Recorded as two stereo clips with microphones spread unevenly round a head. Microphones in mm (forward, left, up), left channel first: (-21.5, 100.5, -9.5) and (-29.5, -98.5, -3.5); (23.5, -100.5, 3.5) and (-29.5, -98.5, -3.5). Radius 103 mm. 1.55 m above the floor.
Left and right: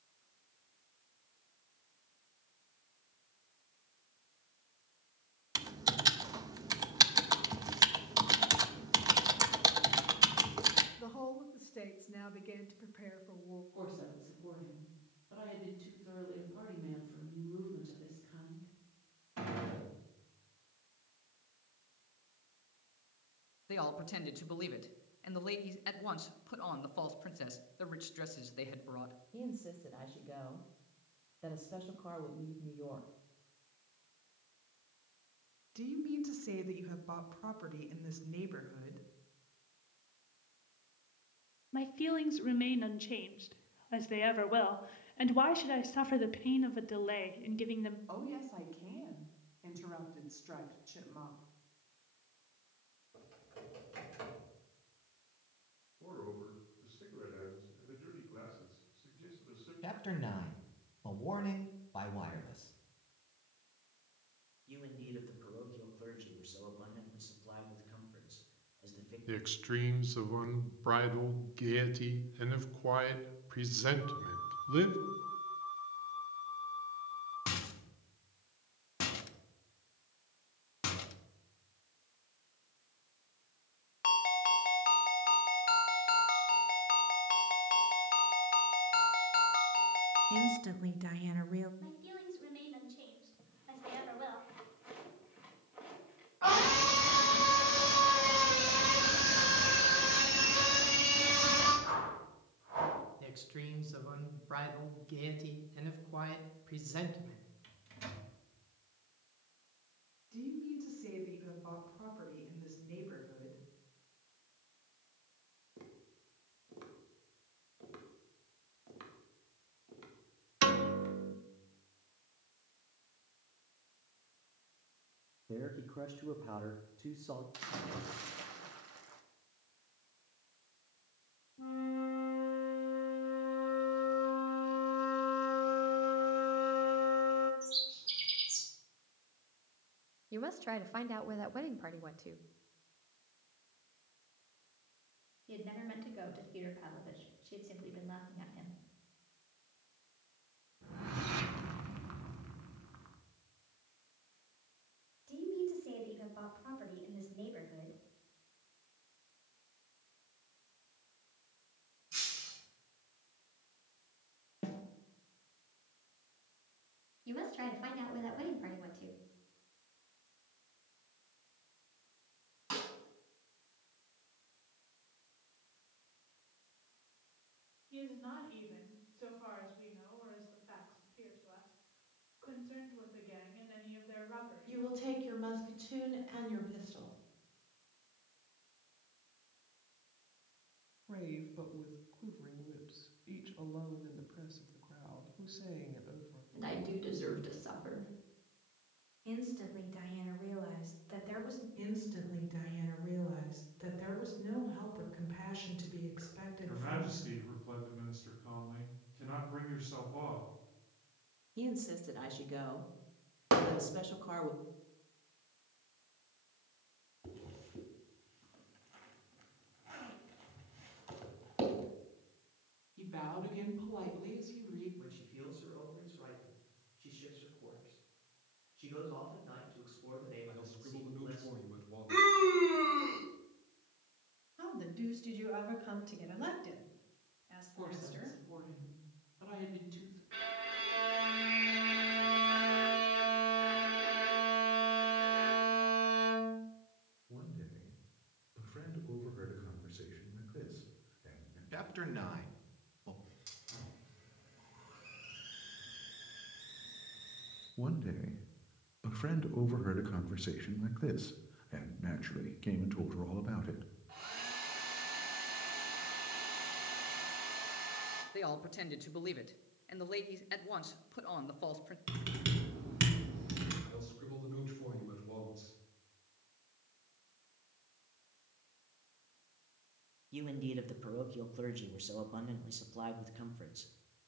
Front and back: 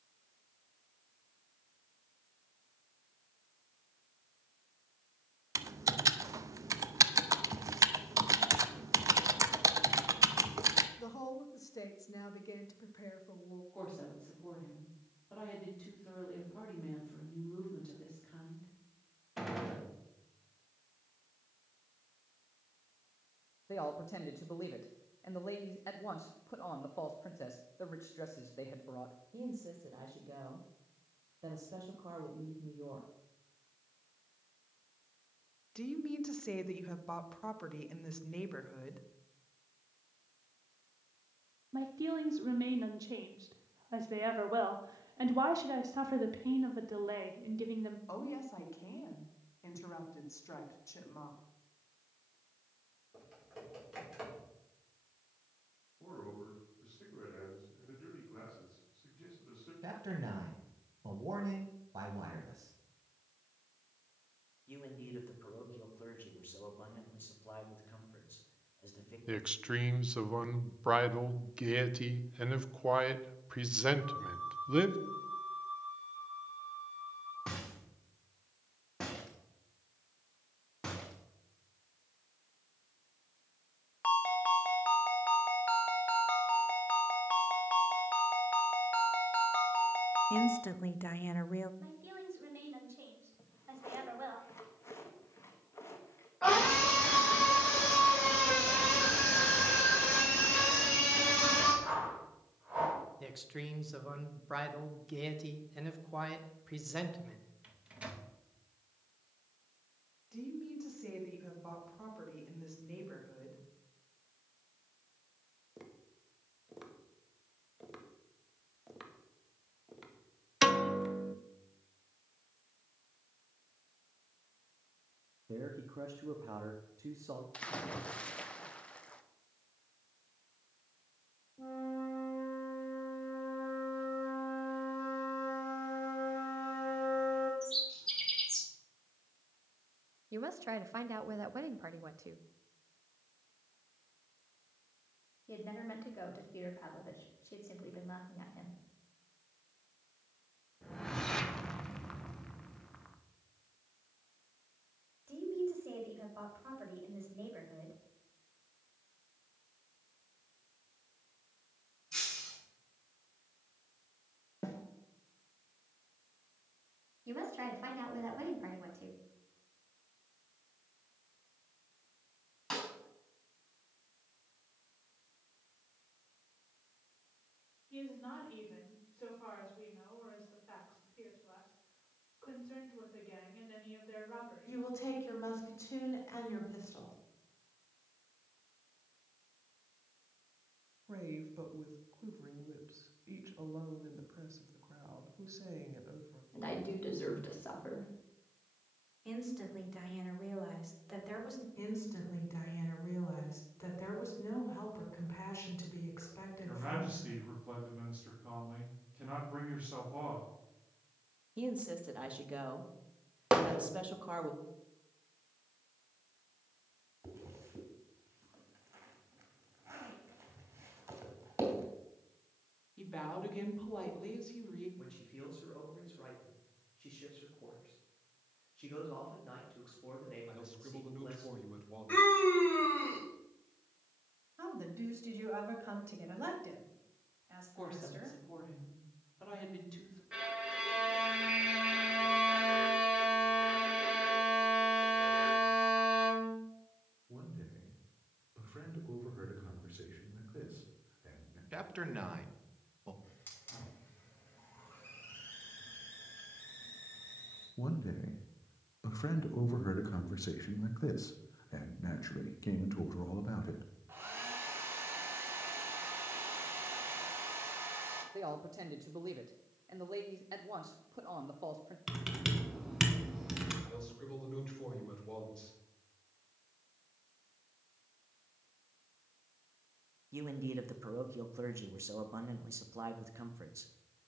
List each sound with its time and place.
5.5 s typing on a keyboard: 165° right, 0.5 m
11.0 s a woman speaking: 5° left, 1.0 m
13.7 s a woman speaking: 70° right, 3.5 m
19.4 s a gunshot: 95° right, 3 m
23.7 s a man speaking: 70° left, 0.7 m
29.3 s a woman speaking: 175° right, 1.2 m
35.8 s a woman speaking: 75° right, 1.3 m
41.7 s a woman speaking: 140° left, 0.7 m
48.1 s a woman speaking: 15° right, 1.7 m
53.1 s typing on a keyboard: 105° right, 6.5 m
56.0 s a man speaking: 85° right, 5.5 m
59.8 s a man speaking: 155° left, 1.0 m
64.7 s a man speaking: 55° right, 3.5 m
69.3 s a man speaking: 105° right, 0.9 m
74.0 s a flute: 130° right, 6 m
77.5 s a rattle: 85° left, 0.7 m
84.0 s a ringtone: 50° left, 0.6 m
90.3 s a woman speaking: 55° right, 0.8 m
91.8 s a woman speaking: 140° right, 4 m
93.4 s a drawer: 10° right, 1.4 m
96.4 s a scream: 75° right, 2.5 m
101.8 s a whoosh: 120° right, 5 m
103.2 s a man speaking: 90° right, 1.4 m
107.6 s a microwave: 115° right, 2 m
110.3 s a woman speaking: 100° right, 3.5 m
115.8 s tapping: 95° right, 2 m
120.6 s a piano: 95° right, 1.2 m
125.5 s a man speaking: 165° right, 0.9 m
127.5 s a splash: 70° right, 1.1 m
131.6 s a flute: 80° left, 1.4 m
137.6 s a bird: 80° right, 3 m
140.3 s a woman speaking: 170° right, 0.7 m
145.5 s a woman speaking: 35° right, 3 m
150.8 s a whoosh: 80° right, 1.3 m
155.3 s a woman speaking: 135° right, 4 m
162.1 s breaking glass: 80° right, 5 m
164.6 s a snare drum: 30° left, 1.1 m
167.3 s a woman speaking: 145° right, 3.5 m
172.7 s a snare drum: 80° right, 6.5 m
177.9 s a woman speaking: 70° right, 5.5 m
184.7 s a woman speaking: 25° right, 3 m
191.1 s a woman speaking: 160° right, 1.8 m
196.5 s a woman speaking: 55° right, 4 m
199.2 s a woman speaking: 95° right, 4.5 m
201.8 s a woman speaking: 30° right, 5 m
206.6 s a man speaking: 120° right, 3.5 m
211.6 s a woman speaking: 115° right, 2.5 m
213.5 s hammering: 105° right, 2 m
217.2 s a zipper: 145° right, 3 m
223.0 s a woman speaking: 75° right, 3.5 m
225.0 s a man speaking: 75° right, 3 m
230.5 s a man speaking: 105° right, 2.5 m
232.1 s a scream: 55° right, 4.5 m
234.6 s a woman speaking: 145° right, 3 m
237.8 s a woman speaking: 75° right, 4 m
240.3 s a violin: 105° right, 2.5 m
247.3 s a man speaking: 125° right, 4.5 m
251.7 s a man speaking: 110° right, 1.8 m
253.2 s a hiss: 55° right, 4.5 m
257.8 s a man speaking: straight ahead, 0.9 m
264.1 s a hair dryer: 135° right, 2 m
268.3 s a man speaking: 125° left, 0.7 m
272.1 s typing on a keyboard: 95° right, 2.5 m
273.8 s a man speaking: 75° right, 5.5 m
280.3 s a man speaking: 150° right, 1.0 m